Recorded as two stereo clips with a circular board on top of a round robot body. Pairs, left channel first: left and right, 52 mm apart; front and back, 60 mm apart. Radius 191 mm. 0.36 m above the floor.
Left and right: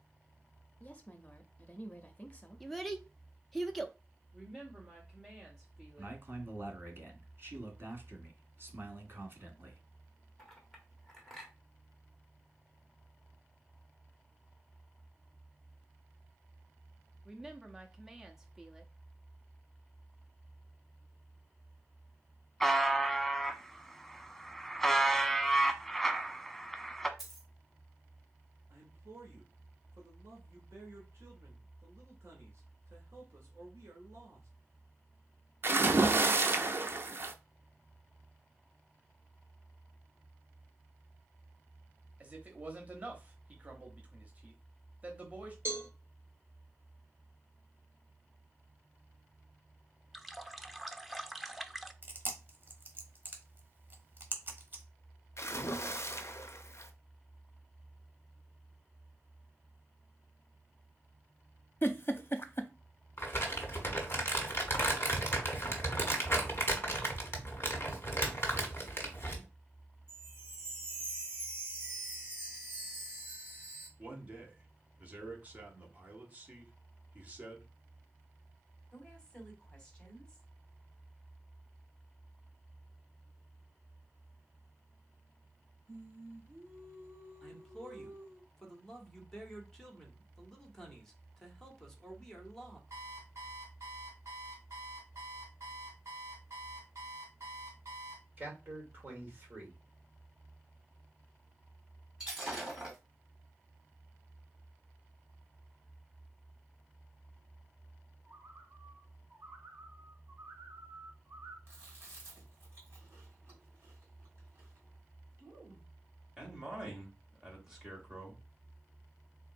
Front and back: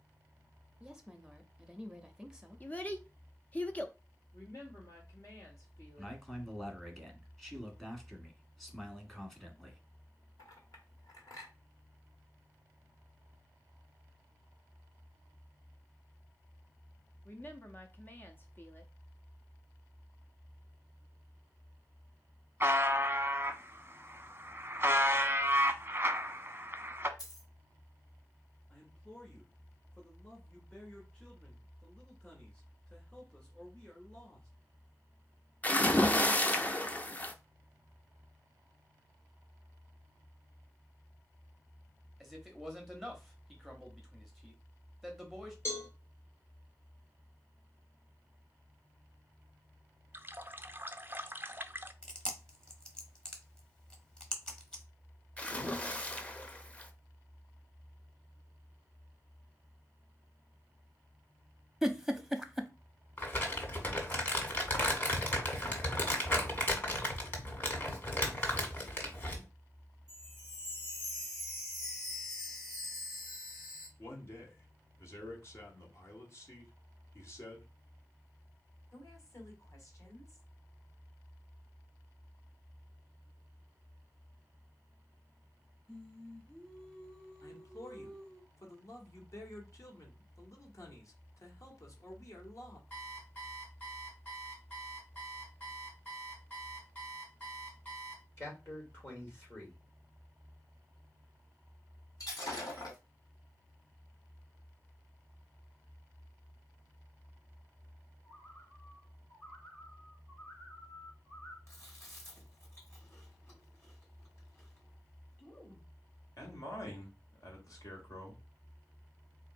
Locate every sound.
0.8 s a woman speaking: 110° left, 0.8 m
2.6 s a child speaking: 5° left, 0.9 m
4.3 s a woman speaking: 15° right, 1.8 m
6.0 s a man speaking: 80° right, 1.7 m
10.4 s a clink: 5° left, 1.7 m
17.2 s a woman speaking: 15° right, 0.9 m
22.6 s a buzzer: 175° left, 1.4 m
27.2 s a dropped coin: straight ahead, 1.8 m
28.7 s a man speaking: 75° right, 1.7 m
35.6 s a splash: 60° right, 0.8 m
42.2 s a man speaking: 90° right, 1.2 m
45.6 s a cowbell: 45° right, 1.7 m
50.1 s a running tap: straight behind, 0.7 m
52.0 s chewing: 70° right, 1.5 m
55.4 s a splash: 65° left, 0.7 m
61.8 s a giggle: 100° left, 0.8 m
63.2 s crumpling: 50° left, 1.6 m
70.1 s a chime: 50° right, 2.5 m
74.0 s a man speaking: 30° right, 1.5 m
78.9 s a woman speaking: 20° left, 1.9 m
85.9 s singing: 65° right, 2.0 m
87.4 s a man speaking: 10° left, 1.7 m
92.9 s an alarm clock: 60° right, 2.5 m
98.4 s a man speaking: 40° right, 2.5 m
102.2 s breaking glass: 15° right, 2.5 m
108.2 s a bird: 50° right, 2.5 m
111.7 s chewing: 45° right, 3 m
116.4 s a man speaking: 15° right, 2 m